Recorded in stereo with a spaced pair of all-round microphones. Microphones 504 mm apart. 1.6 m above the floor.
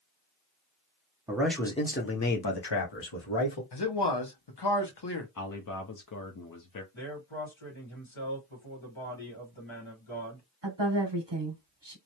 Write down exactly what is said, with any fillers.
A rush was instantly made by the trappers with rifle. As it was, the cars cleared. Ali Baba's garden was very... There prostrating himself before the body of the man of God. Above everything, she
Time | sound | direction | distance
1.3 | a man speaking | 5° right (ahead or behind) | 0.9 m
3.7 | a man speaking | 55° left (ahead or behind) | 0.8 m
5.4 | a man speaking | 40° left (ahead or behind) | 0.5 m
6.9 | a man speaking | 70° left (ahead or behind) | 1.3 m
10.6 | a woman speaking | 55° right (ahead or behind) | 0.9 m